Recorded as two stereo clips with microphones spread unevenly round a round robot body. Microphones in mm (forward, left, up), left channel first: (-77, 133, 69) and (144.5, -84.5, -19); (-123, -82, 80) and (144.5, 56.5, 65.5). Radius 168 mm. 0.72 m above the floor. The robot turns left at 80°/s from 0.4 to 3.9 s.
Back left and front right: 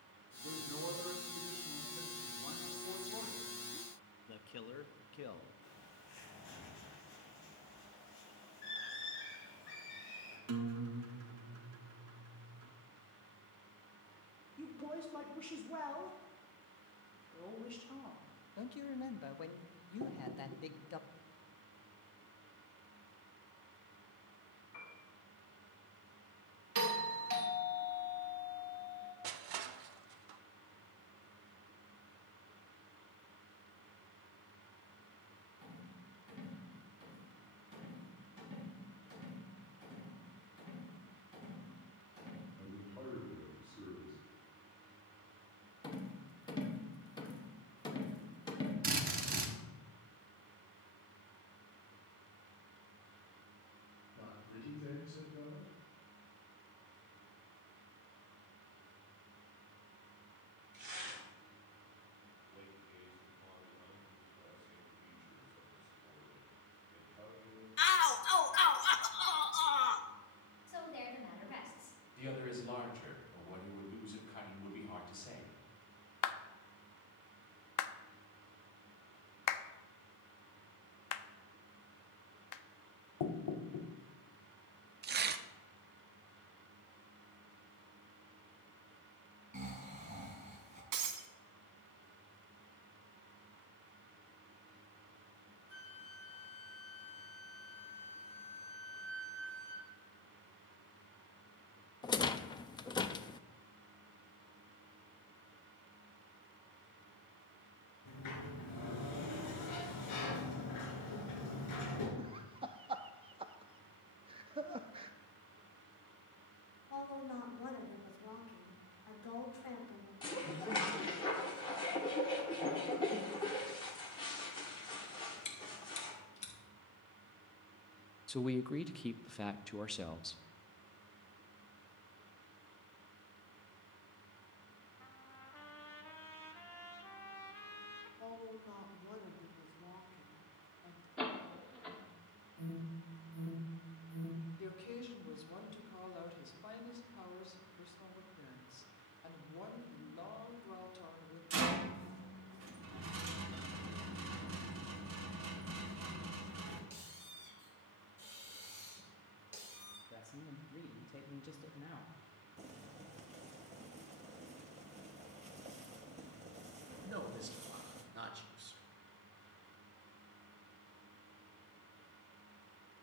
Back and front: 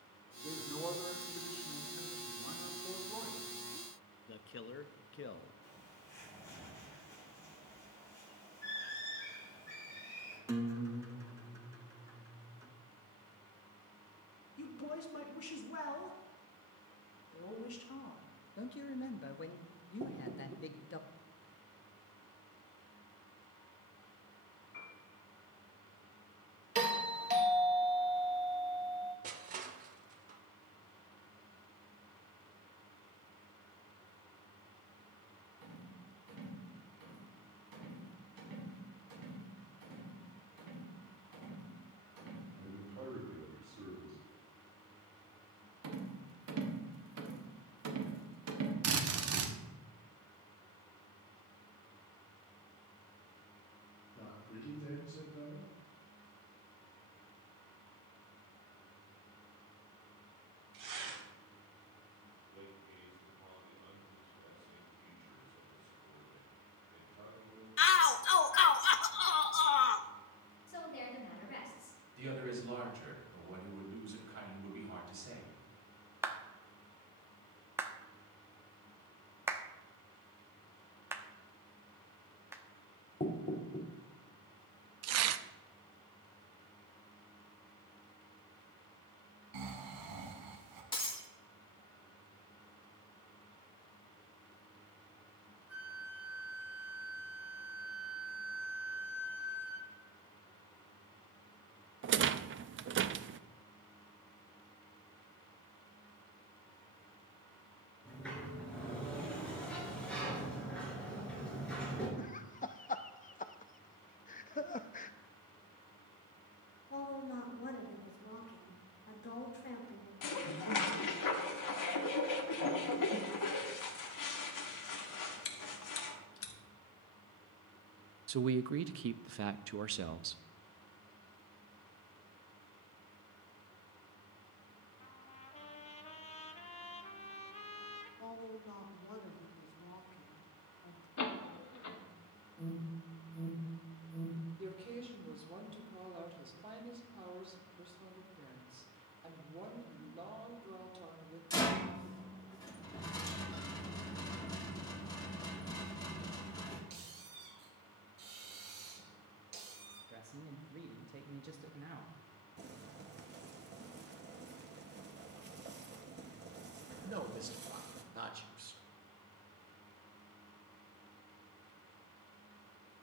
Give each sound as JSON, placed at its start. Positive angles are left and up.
{"t": 0.3, "sound": "a man speaking", "azimuth_deg": -25, "distance_m": 2.0}
{"t": 4.3, "sound": "a man speaking", "azimuth_deg": 175, "distance_m": 0.7}
{"t": 5.6, "sound": "a bird", "azimuth_deg": 125, "distance_m": 6.5}
{"t": 10.5, "sound": "a guitar", "azimuth_deg": -50, "distance_m": 1.2}
{"t": 14.6, "sound": "a woman speaking", "azimuth_deg": -130, "distance_m": 1.4}
{"t": 18.6, "sound": "a man speaking", "azimuth_deg": 160, "distance_m": 0.8}
{"t": 20.0, "sound": "knocking", "azimuth_deg": -20, "distance_m": 1.8}
{"t": 24.7, "sound": "a piano", "azimuth_deg": 155, "distance_m": 2.5}
{"t": 26.8, "sound": "a doorbell", "azimuth_deg": -35, "distance_m": 2.5}
{"t": 29.2, "sound": "crushing", "azimuth_deg": -35, "distance_m": 0.6}
{"t": 35.6, "sound": "a rattle", "azimuth_deg": 30, "distance_m": 5.0}
{"t": 42.6, "sound": "a man speaking", "azimuth_deg": 40, "distance_m": 4.0}
{"t": 45.8, "sound": "a rattle", "azimuth_deg": 55, "distance_m": 1.6}
{"t": 48.8, "sound": "a drill", "azimuth_deg": 5, "distance_m": 1.5}
{"t": 54.1, "sound": "a man speaking", "azimuth_deg": 145, "distance_m": 3.5}
{"t": 60.7, "sound": "tearing paper", "azimuth_deg": 20, "distance_m": 5.0}
{"t": 62.5, "sound": "a man speaking", "azimuth_deg": 30, "distance_m": 4.5}
{"t": 67.8, "sound": "a shout", "azimuth_deg": -170, "distance_m": 0.5}
{"t": 70.7, "sound": "a woman speaking", "azimuth_deg": 150, "distance_m": 4.0}
{"t": 72.2, "sound": "a man speaking", "azimuth_deg": 70, "distance_m": 4.5}
{"t": 76.2, "sound": "a clap", "azimuth_deg": 110, "distance_m": 0.8}
{"t": 83.2, "sound": "knocking", "azimuth_deg": 145, "distance_m": 1.3}
{"t": 85.0, "sound": "tearing paper", "azimuth_deg": 0, "distance_m": 0.7}
{"t": 89.5, "sound": "snoring", "azimuth_deg": 25, "distance_m": 2.0}
{"t": 90.9, "sound": "breaking glass", "azimuth_deg": -80, "distance_m": 1.8}
{"t": 95.7, "sound": "a flute", "azimuth_deg": 115, "distance_m": 3.5}
{"t": 102.0, "sound": "a rattle", "azimuth_deg": 50, "distance_m": 0.6}
{"t": 108.0, "sound": "a sliding door", "azimuth_deg": 120, "distance_m": 4.0}
{"t": 112.2, "sound": "laughter", "azimuth_deg": -95, "distance_m": 0.7}
{"t": 116.9, "sound": "a woman speaking", "azimuth_deg": 155, "distance_m": 3.0}
{"t": 120.2, "sound": "dishes clattering", "azimuth_deg": -145, "distance_m": 1.3}
{"t": 125.5, "sound": "chewing", "azimuth_deg": -150, "distance_m": 1.2}
{"t": 128.3, "sound": "a man speaking", "azimuth_deg": 30, "distance_m": 0.5}
{"t": 135.0, "sound": "a trumpet", "azimuth_deg": -115, "distance_m": 1.0}
{"t": 138.2, "sound": "a woman speaking", "azimuth_deg": 180, "distance_m": 1.5}
{"t": 141.2, "sound": "a door slam", "azimuth_deg": -130, "distance_m": 1.4}
{"t": 142.6, "sound": "an alarm", "azimuth_deg": 120, "distance_m": 2.5}
{"t": 144.6, "sound": "a woman speaking", "azimuth_deg": 95, "distance_m": 1.9}
{"t": 151.5, "sound": "a rattle", "azimuth_deg": -75, "distance_m": 1.7}
{"t": 156.9, "sound": "a squeak", "azimuth_deg": 40, "distance_m": 4.5}
{"t": 160.1, "sound": "a man speaking", "azimuth_deg": 65, "distance_m": 1.1}
{"t": 162.6, "sound": "boiling", "azimuth_deg": -5, "distance_m": 1.3}
{"t": 167.0, "sound": "a man speaking", "azimuth_deg": -20, "distance_m": 1.4}